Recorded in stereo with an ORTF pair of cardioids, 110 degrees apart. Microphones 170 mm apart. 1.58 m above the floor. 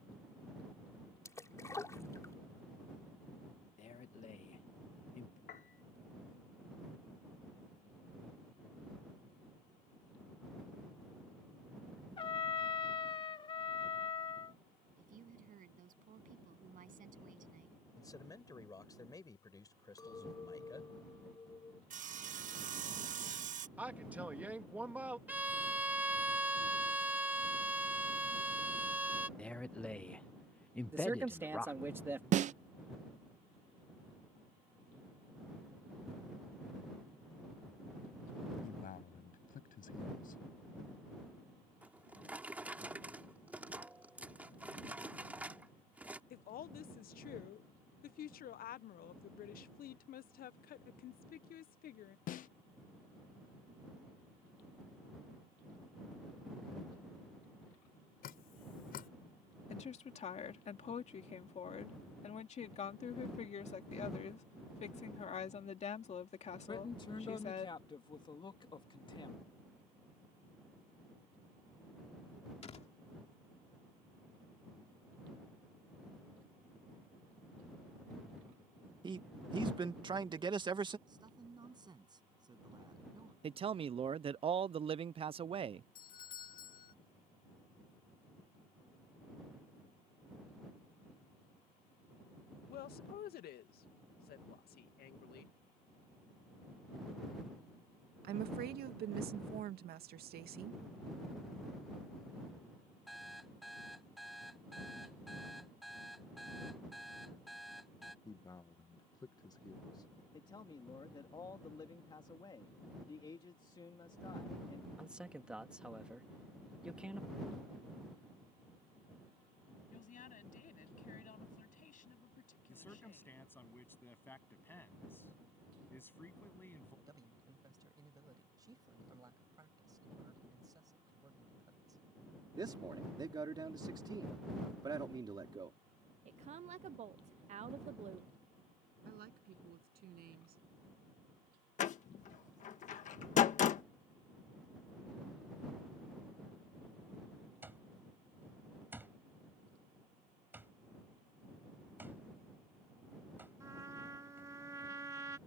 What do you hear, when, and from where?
1.2 s a splash: 15° left
3.8 s a man speaking: 45° left
5.5 s a piano: 50° left
12.2 s a trumpet: 30° left
15.0 s a woman speaking: 55° right
18.0 s a man speaking: 20° left
20.0 s a clink: 25° left
21.9 s sawing: 50° right
23.8 s a man speaking: 10° right
25.3 s a violin: 10° right
29.4 s a man speaking: 5° left
30.9 s a man speaking: 15° right
32.3 s a snare drum: 45° right
38.6 s a man speaking: 55° left
41.8 s a drawer: 10° right
46.3 s a woman speaking: 60° left
52.3 s a snare drum: 55° left
58.2 s dripping: 60° left
59.7 s a woman speaking: 40° left
66.7 s a man speaking: 30° left
72.6 s a door slam: 40° left
79.0 s a man speaking: 25° right
81.1 s a man speaking: 25° right
83.4 s a man speaking: 35° right
86.0 s a doorbell: 55° left
92.7 s a woman speaking: 65° left
98.2 s a woman speaking: 65° right
103.1 s an alarm clock: straight ahead
108.2 s a man speaking: 25° left
110.3 s a man speaking: 25° left
115.0 s a man speaking: 5° right
119.9 s a woman speaking: 50° left
122.7 s a man speaking: 10° left
127.1 s a man speaking: 20° right
132.6 s a man speaking: 25° right
136.2 s a woman speaking: 45° right
139.1 s a woman speaking: 65° right
141.8 s a door slam: 50° left
147.6 s an alarm clock: 10° right
153.6 s a trumpet: 20° right